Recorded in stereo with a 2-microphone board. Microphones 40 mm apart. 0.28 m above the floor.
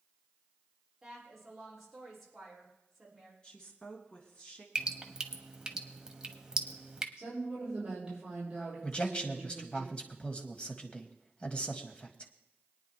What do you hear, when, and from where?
1.0 s a woman speaking: 5° right (ahead or behind), 8 m
3.4 s a woman speaking: 20° left (ahead or behind), 4 m
4.8 s dripping: 15° right (ahead or behind), 1.0 m
7.2 s a woman speaking: 20° right (ahead or behind), 8.5 m
8.8 s a man speaking: 25° left (ahead or behind), 1.6 m